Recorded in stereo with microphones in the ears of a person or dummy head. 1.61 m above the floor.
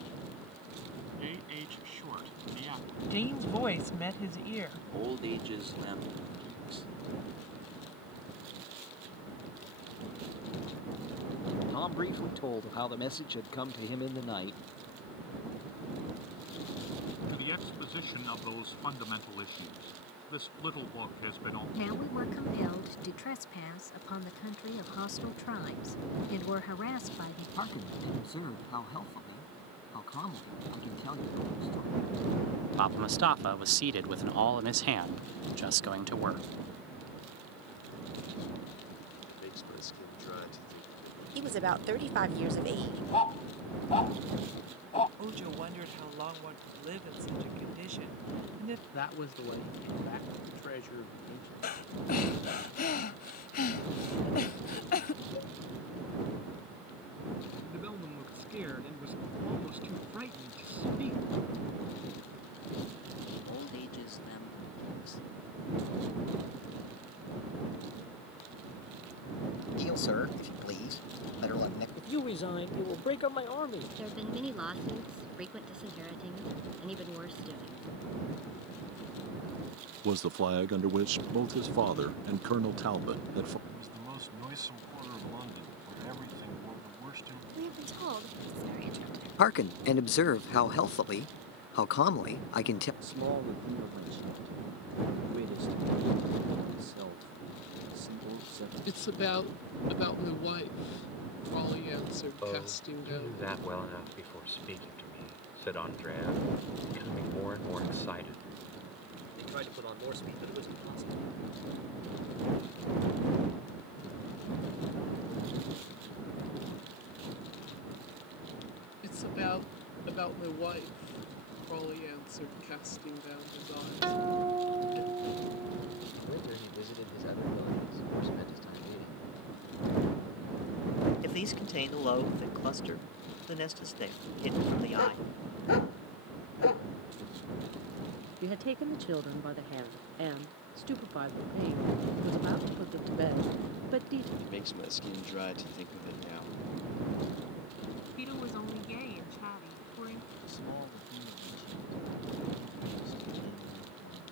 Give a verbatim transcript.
A H Short, the actor. Dean's voice met his ear. Old Age's Landmarks. Tom briefly told of how the message had come to him in the night. To the exposition of those fundamental issues, this little book has been opened. Now we were compelled to trespass upon the country of hostile tribes, and were harassed by the... Hearken and observe how healthily, how calmly I can tell you the whole story. Papa Mustafa was seated with an awl in his hand, just going to work. Makes my skin dry to think. He was about thirty-five years of age. Ojo wondered how long one could live in such a condition, and if that was the way he came back with the treasure of the ancients. The bellman looked scared and was almost too frightened to speak. Old Age's Landmarks. Deal, sir, if you please. Better luck next. If you resign, it will break up my army. There have been many lawsuits, frequent disinheritings, and even worse doings. Was the flag under which both his father and Colonel Talbot had fought. It was the most noisome quarter of London, where everything wore the worst in... We have been told. This is very interesting. Hearken and observe how healthily, how calmly I can tell... Small Latino legend, greatest itself, simple seven. It's about, about my wife. Raleigh answered, oh, casting down. You knew that well enough before speaking to me, said Andrea, becoming more and more excited. They tried to put on more speed, but it was impossible. It's about, about my wife, Raleigh answered, casting down his eyes. Whether he visited his other villains or spent his time eating. If these contain a lobe that cluster, the nest is there, hidden from the eye. He had taken the children by the hand and, stupefied with pain, was about to put them to bed, but Dita... It makes my skin dry to think of it now. Peter was only gay and chatty, for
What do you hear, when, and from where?
1.2 s a woman speaking: 40° right (ahead or behind); by 3.0 s 25° right (ahead or behind)
3.1 s a woman speaking: 15° left (ahead or behind)
4.9 s a man speaking: 25° right (ahead or behind)
11.7 s a man speaking: 25° left (ahead or behind)
17.3 s a man speaking: 25° left (ahead or behind)
21.8 s a woman speaking: 65° left (ahead or behind)
27.6 s a man speaking: 30° left (ahead or behind)
32.8 s a man speaking: 80° right
39.3 s a man speaking: 75° left (ahead or behind)
41.4 s a woman speaking: 50° right (ahead or behind)
43.1 s a dog barking: 30° left (ahead or behind)
45.2 s a woman speaking: 35° right (ahead or behind)
48.9 s a man speaking: 55° left (ahead or behind)
51.6 s breathing: 40° left (ahead or behind)
55.4 s a cowbell: 55° left (ahead or behind)
57.7 s a man speaking: 5° right (ahead or behind)
63.5 s a man speaking: 85° left
69.8 s a man speaking: 80° left
72.0 s a man speaking: 30° left (ahead or behind)
74.0 s a woman speaking: centre (ahead or behind)
80.0 s a man speaking: 70° right (ahead or behind)
83.7 s a man speaking: 15° right (ahead or behind)
87.5 s a woman speaking: 50° right (ahead or behind)
89.4 s a man speaking: 55° left (ahead or behind)
93.0 s a man speaking: 60° right (ahead or behind)
98.9 s a woman speaking: 60° left (ahead or behind)
102.4 s a man speaking: 15° left (ahead or behind)
109.4 s a man speaking: 50° right (ahead or behind)
119.0 s a woman speaking: 50° left (ahead or behind)
124.0 s a guitar: 25° right (ahead or behind)
126.2 s a man speaking: 85° left
131.2 s a man speaking: 45° left (ahead or behind)
135.0 s a dog barking: 80° left
138.4 s a woman speaking: 80° right
144.4 s a man speaking: 45° left (ahead or behind)
148.2 s a woman speaking: 55° left (ahead or behind)
150.5 s a man speaking: 85° left